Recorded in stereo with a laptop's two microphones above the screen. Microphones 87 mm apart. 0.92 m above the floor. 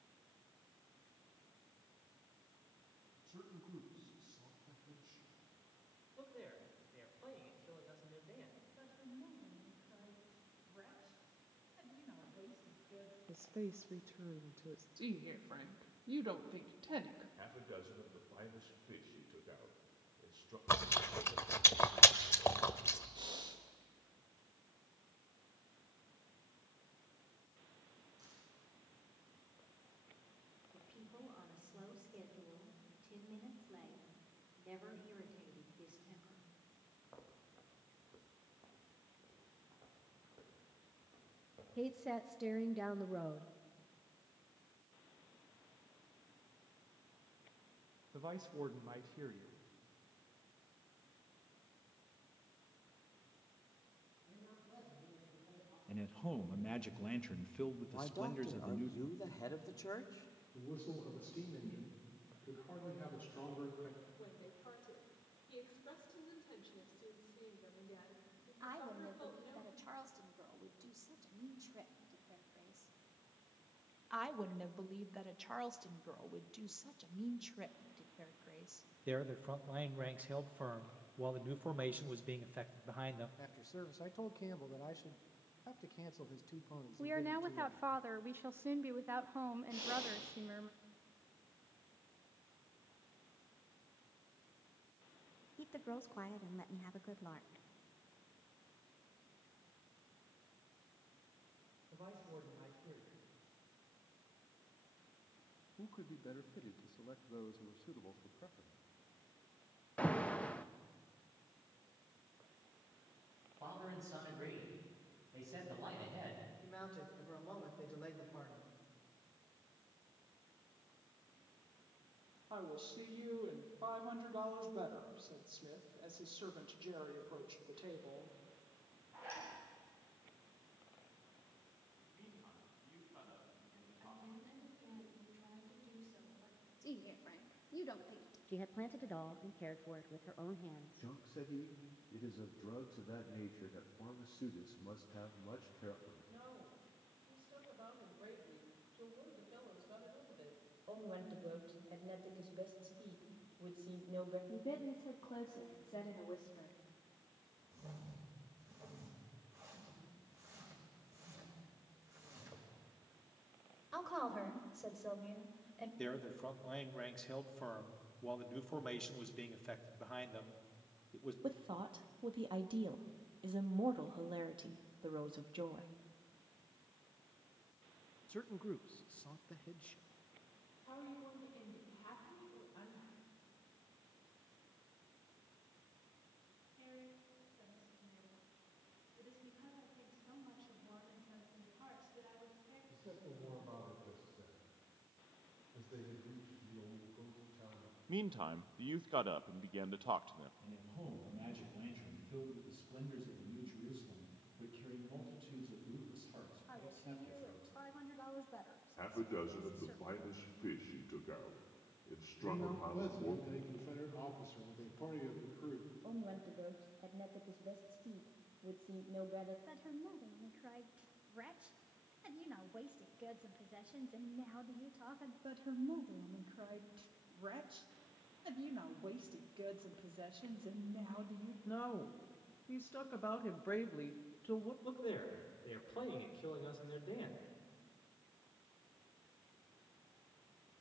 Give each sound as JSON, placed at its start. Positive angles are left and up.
{"t": 3.3, "sound": "a man speaking", "side_deg": -55, "distance_m": 6.5}
{"t": 6.2, "sound": "a man speaking", "side_deg": -5, "distance_m": 3.0}
{"t": 8.8, "sound": "a woman speaking", "side_deg": -10, "distance_m": 3.5}
{"t": 13.3, "sound": "a woman speaking", "side_deg": -30, "distance_m": 0.7}
{"t": 15.0, "sound": "a woman speaking", "side_deg": -65, "distance_m": 1.3}
{"t": 17.4, "sound": "a man speaking", "side_deg": -55, "distance_m": 3.5}
{"t": 20.7, "sound": "chewing", "side_deg": 30, "distance_m": 1.0}
{"t": 23.1, "sound": "breathing", "side_deg": -55, "distance_m": 1.2}
{"t": 28.2, "sound": "a dropped coin", "side_deg": -45, "distance_m": 6.5}
{"t": 30.7, "sound": "a woman speaking", "side_deg": -15, "distance_m": 2.5}
{"t": 37.0, "sound": "footsteps", "side_deg": 0, "distance_m": 2.5}
{"t": 41.8, "sound": "a woman speaking", "side_deg": -5, "distance_m": 0.7}
{"t": 48.1, "sound": "a man speaking", "side_deg": -50, "distance_m": 1.0}
{"t": 54.2, "sound": "a man speaking", "side_deg": -50, "distance_m": 9.0}
{"t": 55.9, "sound": "a man speaking", "side_deg": 10, "distance_m": 1.2}
{"t": 57.9, "sound": "a man speaking", "side_deg": 40, "distance_m": 1.6}
{"t": 60.5, "sound": "a man speaking", "side_deg": 20, "distance_m": 2.5}
{"t": 64.2, "sound": "a woman speaking", "side_deg": 70, "distance_m": 3.5}
{"t": 68.6, "sound": "a woman speaking", "side_deg": -40, "distance_m": 2.0}
{"t": 74.1, "sound": "a woman speaking", "side_deg": -5, "distance_m": 0.7}
{"t": 79.1, "sound": "a man speaking", "side_deg": -20, "distance_m": 0.9}
{"t": 83.4, "sound": "a man speaking", "side_deg": 40, "distance_m": 0.9}
{"t": 87.0, "sound": "a woman speaking", "side_deg": -25, "distance_m": 0.5}
{"t": 89.7, "sound": "breathing", "side_deg": -50, "distance_m": 10.0}
{"t": 95.6, "sound": "a woman speaking", "side_deg": 25, "distance_m": 1.1}
{"t": 101.9, "sound": "a man speaking", "side_deg": -85, "distance_m": 2.5}
{"t": 105.8, "sound": "a man speaking", "side_deg": 55, "distance_m": 0.9}
{"t": 110.0, "sound": "an alarm", "side_deg": 15, "distance_m": 0.8}
{"t": 113.6, "sound": "a man speaking", "side_deg": -40, "distance_m": 6.0}
{"t": 116.6, "sound": "a man speaking", "side_deg": 15, "distance_m": 3.5}
{"t": 122.5, "sound": "a woman speaking", "side_deg": -75, "distance_m": 2.0}
{"t": 129.1, "sound": "a zipper", "side_deg": -30, "distance_m": 8.5}
{"t": 132.1, "sound": "a man speaking", "side_deg": -15, "distance_m": 6.0}
{"t": 134.0, "sound": "a woman speaking", "side_deg": -35, "distance_m": 6.0}
{"t": 136.8, "sound": "a woman speaking", "side_deg": 45, "distance_m": 2.5}
{"t": 138.5, "sound": "a woman speaking", "side_deg": 20, "distance_m": 0.6}
{"t": 141.0, "sound": "a man speaking", "side_deg": 55, "distance_m": 1.5}
{"t": 146.3, "sound": "a woman speaking", "side_deg": -80, "distance_m": 4.5}
{"t": 150.9, "sound": "a woman speaking", "side_deg": -75, "distance_m": 4.0}
{"t": 154.5, "sound": "a woman speaking", "side_deg": 70, "distance_m": 1.9}
{"t": 157.7, "sound": "a whoosh", "side_deg": -35, "distance_m": 5.5}
{"t": 163.9, "sound": "a woman speaking", "side_deg": -5, "distance_m": 3.0}
{"t": 166.0, "sound": "a man speaking", "side_deg": 5, "distance_m": 2.0}
{"t": 171.4, "sound": "a woman speaking", "side_deg": -70, "distance_m": 1.3}
{"t": 178.3, "sound": "a man speaking", "side_deg": 15, "distance_m": 0.7}
{"t": 180.8, "sound": "a woman speaking", "side_deg": 70, "distance_m": 3.5}
{"t": 186.8, "sound": "a woman speaking", "side_deg": -60, "distance_m": 8.0}
{"t": 192.9, "sound": "a man speaking", "side_deg": -60, "distance_m": 4.0}
{"t": 198.1, "sound": "a man speaking", "side_deg": -70, "distance_m": 0.5}
{"t": 200.6, "sound": "a man speaking", "side_deg": -80, "distance_m": 5.5}
{"t": 206.7, "sound": "a woman speaking", "side_deg": 25, "distance_m": 1.5}
{"t": 209.0, "sound": "a man speaking", "side_deg": 45, "distance_m": 2.0}
{"t": 212.4, "sound": "a man speaking", "side_deg": 35, "distance_m": 3.0}
{"t": 216.0, "sound": "a woman speaking", "side_deg": -70, "distance_m": 1.4}
{"t": 219.7, "sound": "a woman speaking", "side_deg": -15, "distance_m": 1.2}
{"t": 225.4, "sound": "a woman speaking", "side_deg": -70, "distance_m": 1.6}
{"t": 231.7, "sound": "a woman speaking", "side_deg": 25, "distance_m": 1.0}
{"t": 234.8, "sound": "a man speaking", "side_deg": 80, "distance_m": 3.0}